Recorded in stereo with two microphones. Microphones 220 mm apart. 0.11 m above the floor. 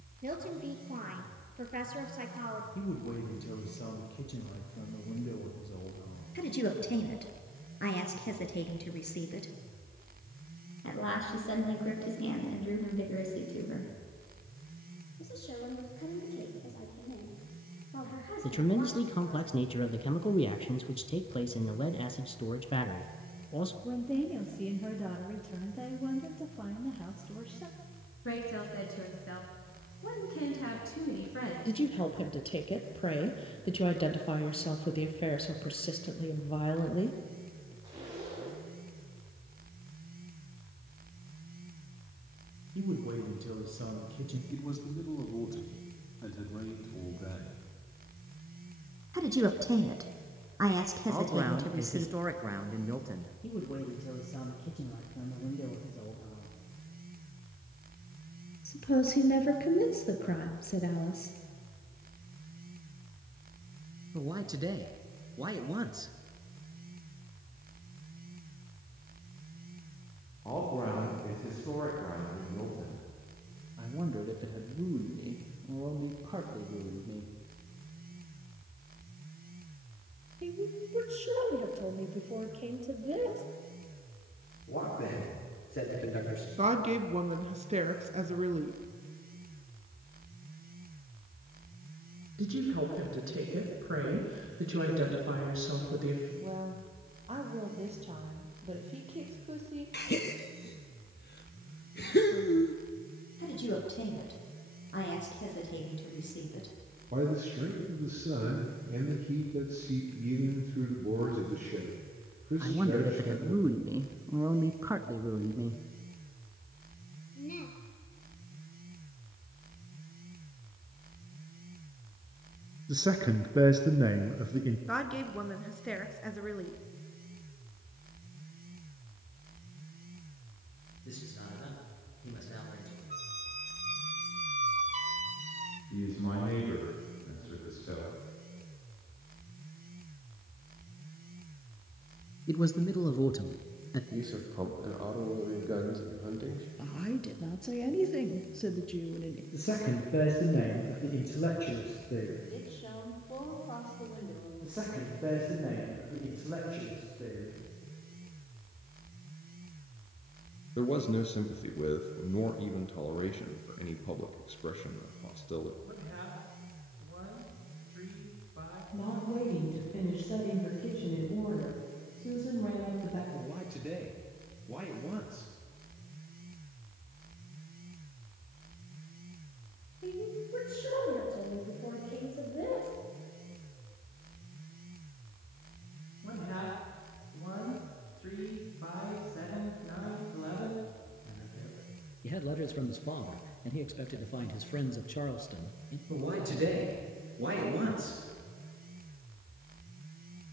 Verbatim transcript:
Milton B. Klein, professor of psychology. He would wait until he saw the kitchen light from the window of his old home. How did you obtain it? I asked, hesitating to receive it. At last she suddenly gripped his hand and drew him vigorously to her. Missus Sherwin was cutting the cake as I came in, while her husband... The tremendously complex nature of the chemical reactions which take place in the lead-acid storage battery. Also, when Daniel-C and her daughter returned, they wondered to find the house door shut. Rachel said to himself, one can't have too many friends. Did you help him to take it, pray? Did you identify yourself with the affair so persistently and violently? He would wait until he saw the kitchen. It was the middle of autumn. It had rained all day. How did you obtain it? I asked, hesitating to receive. Is historic ground in Milton. He would wait until he saw the kitchen light from the window of his old home. Suppose he never commits the crime, said Alice. But why today? Why at once? All ground is historic ground in Milton. I wondered if it had ruined me, or only partly ruined me. He would surely have told me before it came to this. What then? Said the conductor. God gave woman hysterics as a relief. Did you help him to take it, pray? Did you identify yourself with the... Well, I will this time, but if he kicks pussy... How did you obtain it? I asked, hesitating to receive it. By the strength of the sun and the heat that seeped even through the boards of the ship. Chris I wondered if it had ruined me, or only partly ruined me. No. The second bears the name of the... God gave woman hysterics as a relief. This is not enough. He must now learn to... He is my neighbor, answered the speller. It was the middle of autumn. At use of pump and automobile guns and hunting. I did not say anything, said the Jew in an... The second bears the name of the intellectualist theory. It shone full across the window. The second bears the name of the intellectualist theory. There was no sympathy with, nor even toleration for any public expression of hostility. What half? One, three, five... Not waiting to finish setting her kitchen in order, Susan ran up the back. Well, why today? Why at once? He would surely have told me before it came to this. One half, one, three, five, seven, nine, eleven. He had letters from his father, and he expected to find his friends of Charleston. But why today? Why at once?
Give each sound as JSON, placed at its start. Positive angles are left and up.
{"t": 0.2, "sound": "a woman speaking", "side_deg": -40, "distance_m": 2.5}
{"t": 2.8, "sound": "a man speaking", "side_deg": 50, "distance_m": 3.5}
{"t": 6.3, "sound": "a woman speaking", "side_deg": 50, "distance_m": 2.5}
{"t": 10.8, "sound": "a woman speaking", "side_deg": 65, "distance_m": 4.0}
{"t": 15.2, "sound": "a woman speaking", "side_deg": 50, "distance_m": 5.5}
{"t": 18.4, "sound": "a man speaking", "side_deg": 25, "distance_m": 1.2}
{"t": 23.8, "sound": "a woman speaking", "side_deg": 5, "distance_m": 2.5}
{"t": 28.2, "sound": "a woman speaking", "side_deg": 75, "distance_m": 5.0}
{"t": 31.6, "sound": "a woman speaking", "side_deg": 25, "distance_m": 2.0}
{"t": 37.8, "sound": "a zipper", "side_deg": -20, "distance_m": 8.0}
{"t": 42.8, "sound": "a man speaking", "side_deg": -65, "distance_m": 3.5}
{"t": 44.5, "sound": "a man speaking", "side_deg": 15, "distance_m": 4.0}
{"t": 49.1, "sound": "a woman speaking", "side_deg": -15, "distance_m": 1.2}
{"t": 51.1, "sound": "a man speaking", "side_deg": -15, "distance_m": 1.4}
{"t": 53.4, "sound": "a man speaking", "side_deg": 30, "distance_m": 3.0}
{"t": 58.6, "sound": "a woman speaking", "side_deg": 45, "distance_m": 1.9}
{"t": 64.1, "sound": "a man speaking", "side_deg": -20, "distance_m": 1.2}
{"t": 70.5, "sound": "a man speaking", "side_deg": 15, "distance_m": 5.5}
{"t": 73.8, "sound": "a man speaking", "side_deg": -20, "distance_m": 2.5}
{"t": 80.4, "sound": "a woman speaking", "side_deg": -30, "distance_m": 2.5}
{"t": 84.7, "sound": "a man speaking", "side_deg": 65, "distance_m": 10.0}
{"t": 86.6, "sound": "a woman speaking", "side_deg": -30, "distance_m": 1.3}
{"t": 92.4, "sound": "a woman speaking", "side_deg": -70, "distance_m": 5.5}
{"t": 96.4, "sound": "a woman speaking", "side_deg": -30, "distance_m": 3.5}
{"t": 99.9, "sound": "a gasp", "side_deg": 50, "distance_m": 1.4}
{"t": 103.4, "sound": "a woman speaking", "side_deg": 55, "distance_m": 4.5}
{"t": 107.1, "sound": "a man speaking", "side_deg": -40, "distance_m": 3.5}
{"t": 112.6, "sound": "a man speaking", "side_deg": -15, "distance_m": 1.1}
{"t": 117.3, "sound": "a woman speaking", "side_deg": 40, "distance_m": 2.5}
{"t": 122.9, "sound": "a man speaking", "side_deg": -20, "distance_m": 1.3}
{"t": 124.9, "sound": "a woman speaking", "side_deg": 5, "distance_m": 1.5}
{"t": 131.1, "sound": "a man speaking", "side_deg": 60, "distance_m": 7.0}
{"t": 133.1, "sound": "a squeak", "side_deg": -30, "distance_m": 0.7}
{"t": 135.9, "sound": "a man speaking", "side_deg": 80, "distance_m": 8.0}
{"t": 142.5, "sound": "a man speaking", "side_deg": 15, "distance_m": 1.2}
{"t": 144.1, "sound": "a man speaking", "side_deg": -20, "distance_m": 4.0}
{"t": 146.8, "sound": "a woman speaking", "side_deg": 5, "distance_m": 1.9}
{"t": 149.5, "sound": "a man speaking", "side_deg": 45, "distance_m": 2.5}
{"t": 152.5, "sound": "a woman speaking", "side_deg": 30, "distance_m": 5.0}
{"t": 154.6, "sound": "a man speaking", "side_deg": -5, "distance_m": 6.0}
{"t": 160.8, "sound": "a man speaking", "side_deg": 30, "distance_m": 1.5}
{"t": 165.8, "sound": "a man speaking", "side_deg": -75, "distance_m": 6.5}
{"t": 168.9, "sound": "a woman speaking", "side_deg": 30, "distance_m": 7.0}
{"t": 173.3, "sound": "a man speaking", "side_deg": -5, "distance_m": 2.5}
{"t": 180.0, "sound": "a woman speaking", "side_deg": 40, "distance_m": 6.5}
{"t": 186.2, "sound": "a man speaking", "side_deg": 75, "distance_m": 5.5}
{"t": 192.2, "sound": "a man speaking", "side_deg": 40, "distance_m": 1.3}
{"t": 196.1, "sound": "a man speaking", "side_deg": -65, "distance_m": 7.5}